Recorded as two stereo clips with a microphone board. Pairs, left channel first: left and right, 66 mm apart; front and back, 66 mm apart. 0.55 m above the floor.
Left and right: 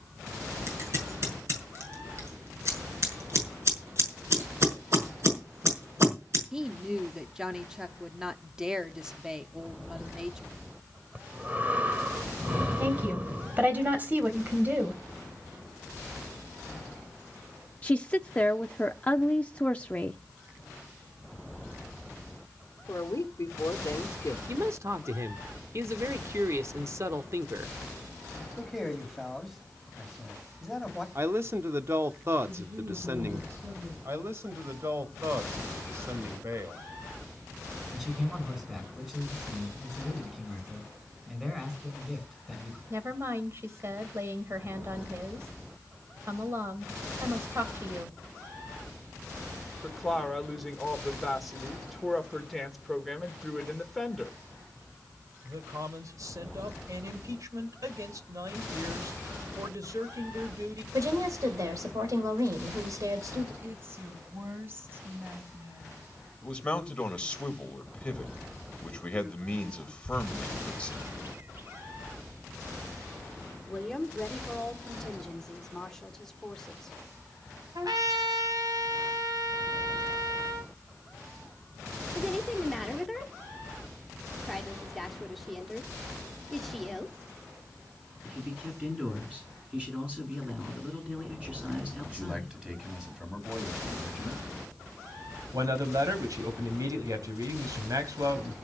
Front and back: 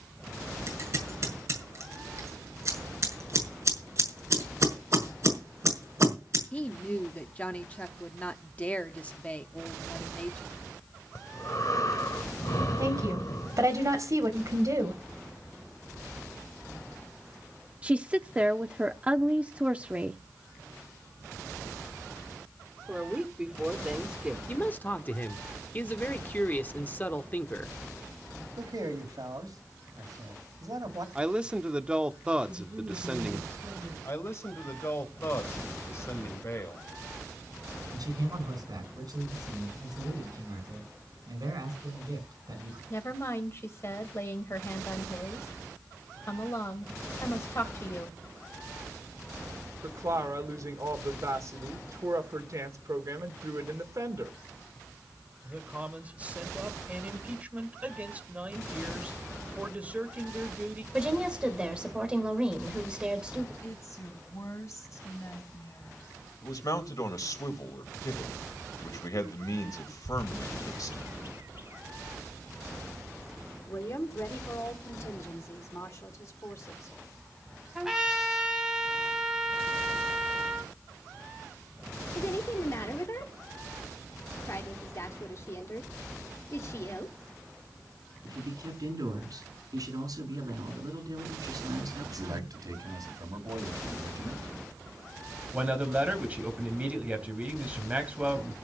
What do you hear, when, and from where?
0.7 s scissors: 135° right, 6 m
6.5 s a woman speaking: 25° right, 0.9 m
11.2 s breathing: 25° right, 1.6 m
12.8 s a woman speaking: 150° right, 3 m
17.8 s a woman speaking: 135° left, 0.7 m
22.9 s a woman speaking: 110° left, 1.4 m
24.5 s a man speaking: 60° right, 1.0 m
28.6 s a man speaking: 175° right, 3 m
31.1 s a man speaking: 110° right, 0.9 m
32.5 s a woman speaking: 135° right, 5.5 m
34.0 s a man speaking: 45° right, 2.5 m
37.9 s a man speaking: 170° right, 6.5 m
42.9 s a woman speaking: 45° right, 2.5 m
49.8 s a woman speaking: straight behind, 1.9 m
55.4 s a man speaking: 115° right, 1.8 m
60.9 s a woman speaking: 105° right, 2.5 m
63.6 s a woman speaking: 40° right, 4 m
66.4 s a man speaking: 20° left, 2.5 m
70.0 s a bird: 135° right, 0.5 m
73.7 s a woman speaking: 10° left, 1.7 m
77.8 s a trumpet: 95° right, 3.5 m
82.2 s a woman speaking: straight ahead, 1.4 m
88.2 s a man speaking: 160° right, 6 m
92.0 s a man speaking: 170° right, 4.5 m
95.5 s a man speaking: 110° right, 3 m